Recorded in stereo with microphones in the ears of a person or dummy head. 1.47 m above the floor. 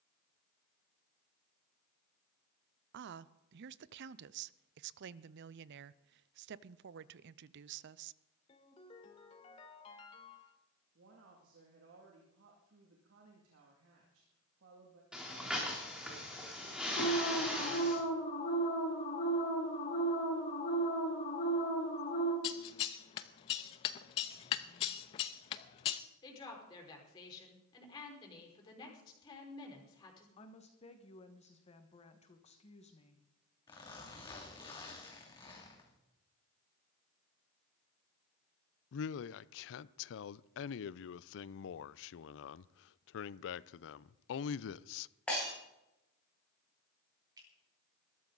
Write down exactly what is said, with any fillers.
Ah, here's the Countess, exclaimed the millionaire, stepping forward to introduce us. One officer had already popped through the conning tower hatch, followed by... They dropped their vexation, and Anthony, for the next ten minutes, had to... I must beg you and Missus Van Brandt to excuse me. Really, I can't tell any of you a thing more, she went on, turning back to them. Only this.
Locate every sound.
2.9 s a woman speaking: 60° right (ahead or behind), 0.6 m
8.5 s a ringtone: 30° left (ahead or behind), 2.5 m
10.9 s a woman speaking: 65° right (ahead or behind), 2.5 m
15.1 s breathing: centre (ahead or behind), 3.5 m
17.0 s an alarm: 50° left (ahead or behind), 3 m
22.4 s scissors: 30° left (ahead or behind), 0.7 m
26.2 s a woman speaking: 25° left (ahead or behind), 5 m
30.4 s a woman speaking: 40° left (ahead or behind), 1.6 m
33.7 s a zipper: 30° left (ahead or behind), 2.5 m
38.9 s a man speaking: 70° left (ahead or behind), 0.5 m
45.3 s breaking glass: 10° left (ahead or behind), 10 m
47.4 s a finger snap: 25° right (ahead or behind), 4.5 m